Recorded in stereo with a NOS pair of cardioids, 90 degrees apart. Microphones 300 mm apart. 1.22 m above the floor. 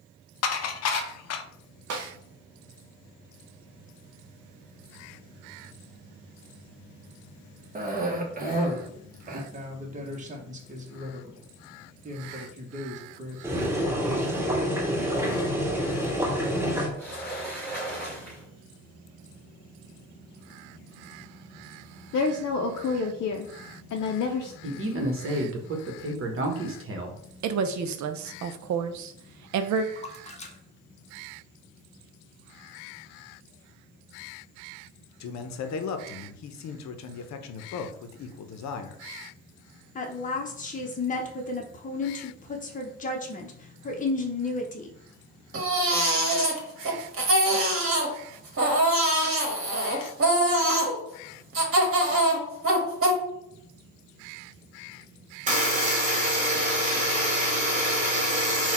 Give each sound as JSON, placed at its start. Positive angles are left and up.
{"t": 0.4, "sound": "dishes clattering", "azimuth_deg": 60, "distance_m": 0.6}
{"t": 1.9, "sound": "a snare drum", "azimuth_deg": -55, "distance_m": 1.0}
{"t": 7.8, "sound": "a cough", "azimuth_deg": -30, "distance_m": 1.0}
{"t": 9.5, "sound": "a man speaking", "azimuth_deg": -25, "distance_m": 1.2}
{"t": 13.4, "sound": "boiling", "azimuth_deg": -10, "distance_m": 1.9}
{"t": 17.0, "sound": "a sliding door", "azimuth_deg": 5, "distance_m": 2.0}
{"t": 22.1, "sound": "a woman speaking", "azimuth_deg": 55, "distance_m": 0.6}
{"t": 24.6, "sound": "a man speaking", "azimuth_deg": -45, "distance_m": 1.1}
{"t": 27.4, "sound": "a woman speaking", "azimuth_deg": -65, "distance_m": 0.6}
{"t": 29.9, "sound": "a splash", "azimuth_deg": 20, "distance_m": 0.9}
{"t": 35.2, "sound": "a man speaking", "azimuth_deg": 60, "distance_m": 0.7}
{"t": 40.0, "sound": "a woman speaking", "azimuth_deg": 25, "distance_m": 0.8}
{"t": 45.5, "sound": "a baby crying", "azimuth_deg": -45, "distance_m": 1.4}
{"t": 55.5, "sound": "a buzzer", "azimuth_deg": -25, "distance_m": 2.0}